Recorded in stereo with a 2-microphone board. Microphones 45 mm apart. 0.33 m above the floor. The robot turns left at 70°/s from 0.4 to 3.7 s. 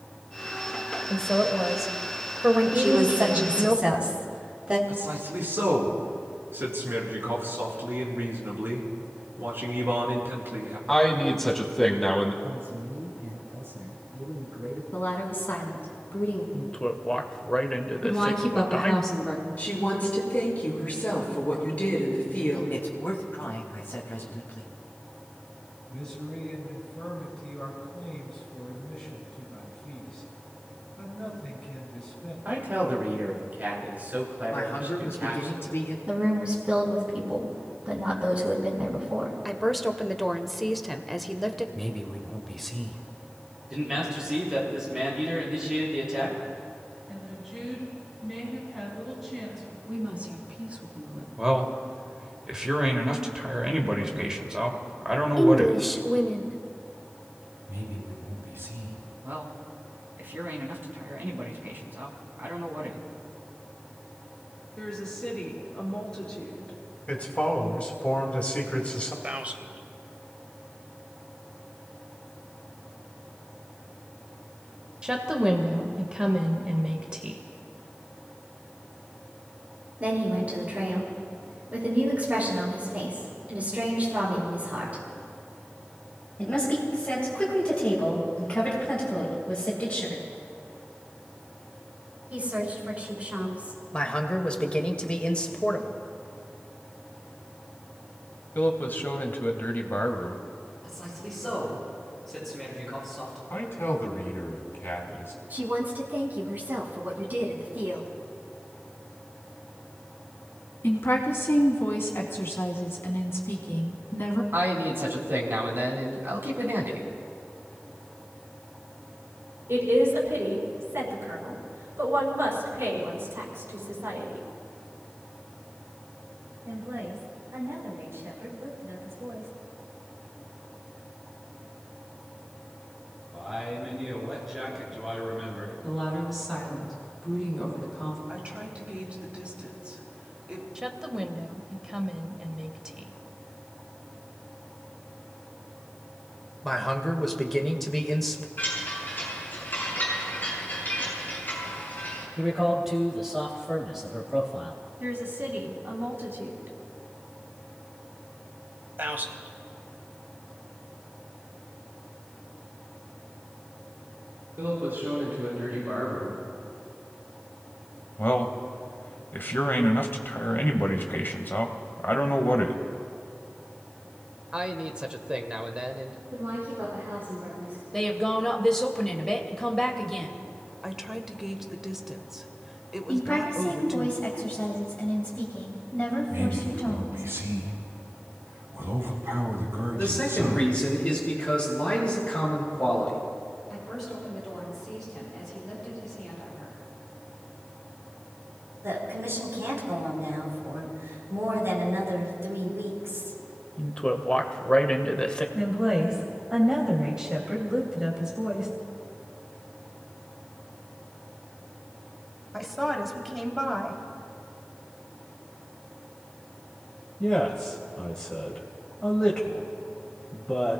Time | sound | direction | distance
1.1 | a woman speaking | 30° left | 1.4 m
2.8 | a woman speaking | 80° right | 2 m
4.9 | a man speaking | 60° right (ahead or behind) | 3.5 m
10.9 | a man speaking | 10° left (ahead or behind) | 2.5 m
12.4 | a man speaking | 70° right (ahead or behind) | 5 m
14.9 | a woman speaking | 50° left (ahead or behind) | 3 m
16.5 | a man speaking | 15° left (ahead or behind) | 0.9 m
18.0 | a woman speaking | 10° left (ahead or behind) | 3 m
19.6 | a woman speaking | 30° left (ahead or behind) | 5 m
22.7 | a man speaking | 55° left (ahead or behind) | 1.8 m
25.9 | a man speaking | 10° left (ahead or behind) | 6 m
32.5 | a man speaking | 45° right (ahead or behind) | 4.5 m
34.5 | a man speaking | 60° left (ahead or behind) | 3 m
36.1 | a woman speaking | 25° right (ahead or behind) | 3 m
39.5 | a woman speaking | centre (ahead or behind) | 0.9 m
41.8 | a man speaking | 5° left (ahead or behind) | 0.9 m
43.7 | a man speaking | 15° right (ahead or behind) | 5.5 m
47.1 | a woman speaking | 5° right (ahead or behind) | 5.5 m
49.9 | a woman speaking | 30° right (ahead or behind) | 3 m
51.4 | a man speaking | 15° right (ahead or behind) | 1.5 m
55.4 | a woman speaking | centre (ahead or behind) | 0.8 m
57.7 | a man speaking | 65° right (ahead or behind) | 5 m
59.2 | a man speaking | 55° right (ahead or behind) | 2.5 m
64.8 | a woman speaking | 15° left (ahead or behind) | 4.5 m
67.1 | a man speaking | 30° left (ahead or behind) | 2 m
69.2 | a man speaking | 30° right (ahead or behind) | 1.1 m
75.0 | a woman speaking | 20° right (ahead or behind) | 1.1 m
80.0 | a woman speaking | 35° right (ahead or behind) | 5 m
86.4 | a woman speaking | 20° left (ahead or behind) | 6.5 m
92.3 | a woman speaking | 30° right (ahead or behind) | 3.5 m
93.9 | a man speaking | 25° left (ahead or behind) | 1.3 m
98.5 | a man speaking | 50° left (ahead or behind) | 1.4 m
100.8 | a man speaking | centre (ahead or behind) | 6 m
103.5 | a man speaking | 65° left (ahead or behind) | 3 m
105.5 | a woman speaking | 45° right (ahead or behind) | 2.5 m
110.8 | a woman speaking | 70° left (ahead or behind) | 2.5 m
114.5 | a man speaking | 60° right (ahead or behind) | 3 m
119.7 | a woman speaking | 70° right (ahead or behind) | 5.5 m
126.7 | a woman speaking | 75° right (ahead or behind) | 6 m
133.3 | a man speaking | 10° right (ahead or behind) | 5 m
135.8 | a woman speaking | 5° right (ahead or behind) | 5 m
138.3 | a woman speaking | 30° right (ahead or behind) | 4 m
140.8 | a woman speaking | 10° right (ahead or behind) | 1.2 m
146.6 | a man speaking | 5° left (ahead or behind) | 1.1 m
148.6 | a chime | 45° left (ahead or behind) | 5.5 m
152.4 | a man speaking | 5° right (ahead or behind) | 1.9 m
155.0 | a woman speaking | 55° right (ahead or behind) | 2.5 m
159.0 | a man speaking | 50° right (ahead or behind) | 1.5 m
164.6 | a man speaking | 55° right (ahead or behind) | 6.5 m
168.2 | a man speaking | 50° left (ahead or behind) | 1.3 m
174.5 | a man speaking | 20° right (ahead or behind) | 1.0 m
176.3 | a woman speaking | 75° right (ahead or behind) | 4 m
177.9 | a woman speaking | 10° left (ahead or behind) | 1.5 m
180.8 | a woman speaking | 5° right (ahead or behind) | 1.0 m
183.1 | a woman speaking | 30° left (ahead or behind) | 2 m
186.3 | a man speaking | 75° right (ahead or behind) | 6 m
190.0 | a man speaking | 25° left (ahead or behind) | 5 m
193.7 | a woman speaking | 5° left (ahead or behind) | 7 m
198.8 | a woman speaking | 70° right (ahead or behind) | 5 m
203.8 | a man speaking | 25° left (ahead or behind) | 1.1 m
205.6 | a woman speaking | 15° right (ahead or behind) | 1.8 m
212.5 | a woman speaking | centre (ahead or behind) | 2 m
217.2 | a man speaking | 20° left (ahead or behind) | 1.3 m